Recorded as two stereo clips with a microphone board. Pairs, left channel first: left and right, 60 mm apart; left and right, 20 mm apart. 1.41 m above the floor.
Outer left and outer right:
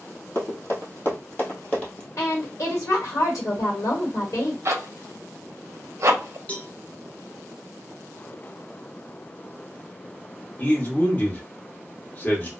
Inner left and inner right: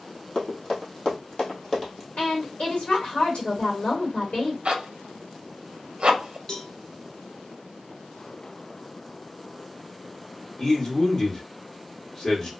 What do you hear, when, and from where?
0.3 s running footsteps: 40° left (ahead or behind), 1.9 m; by 2.1 s 15° left (ahead or behind), 1.5 m
2.2 s a woman speaking: 65° left (ahead or behind), 1.1 m
4.7 s a zipper: 50° right (ahead or behind), 0.6 m
6.5 s a cowbell: 25° left (ahead or behind), 0.5 m
10.6 s a man speaking: 30° left (ahead or behind), 1.3 m